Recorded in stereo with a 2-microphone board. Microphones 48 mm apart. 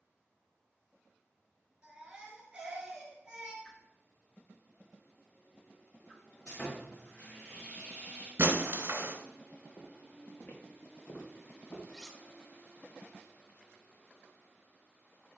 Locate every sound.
1.8 s a baby crying: 15° right (ahead or behind), 2.5 m
3.6 s a whoosh: 10° left (ahead or behind), 0.9 m
6.5 s sawing: 15° left (ahead or behind), 3 m
8.4 s breaking glass: 50° right (ahead or behind), 0.9 m
9.8 s footsteps: 25° left (ahead or behind), 1.7 m; by 11.8 s 35° left (ahead or behind), 3 m
11.9 s cutlery clinking: 10° left (ahead or behind), 0.6 m